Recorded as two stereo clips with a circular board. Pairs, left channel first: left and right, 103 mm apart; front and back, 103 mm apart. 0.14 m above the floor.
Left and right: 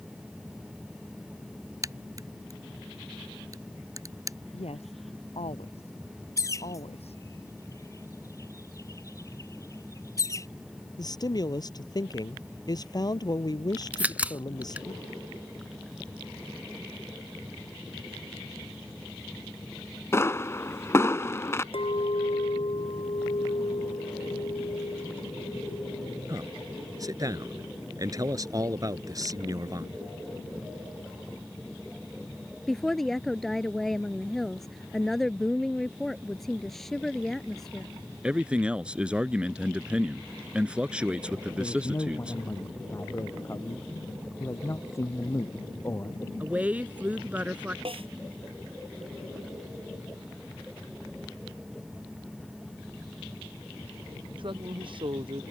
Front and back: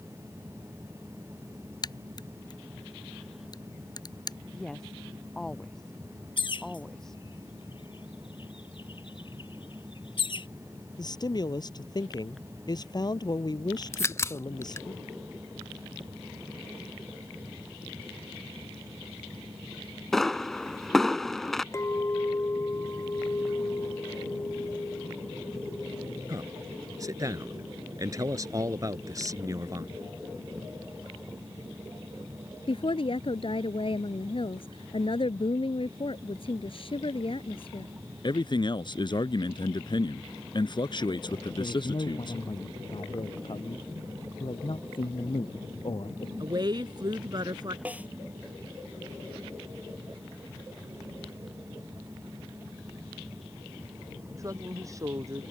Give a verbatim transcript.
Yes, always, always. The stimulus to thinking is found when we wish to determine the state. Sit down and tell us all about this, Signor Vann. Before the echo died away among the hills, another booming report would seem to shiver the atmosphere. Everything else is argument and opinion, and fluctuates with the vicissitudes. Away flew the butterfly. Shrugging his shoulders,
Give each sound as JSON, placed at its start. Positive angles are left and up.
{"t": 1.8, "sound": "a crack", "azimuth_deg": -40}
{"t": 4.5, "sound": "a woman speaking", "azimuth_deg": 85}
{"t": 6.4, "sound": "a bird", "azimuth_deg": 35}
{"t": 11.0, "sound": "a man speaking", "azimuth_deg": 45}
{"t": 13.9, "sound": "a crack", "azimuth_deg": -30}
{"t": 20.1, "sound": "a pop", "azimuth_deg": 85}
{"t": 21.7, "sound": "a clink", "azimuth_deg": 65}
{"t": 26.3, "sound": "a man speaking", "azimuth_deg": -135}
{"t": 32.7, "sound": "a woman speaking", "azimuth_deg": 5}
{"t": 38.2, "sound": "a man speaking", "azimuth_deg": -15}
{"t": 41.6, "sound": "a man speaking", "azimuth_deg": 30}
{"t": 46.4, "sound": "a woman speaking", "azimuth_deg": -160}
{"t": 47.9, "sound": "a snare drum", "azimuth_deg": -105}
{"t": 54.4, "sound": "a woman speaking", "azimuth_deg": -120}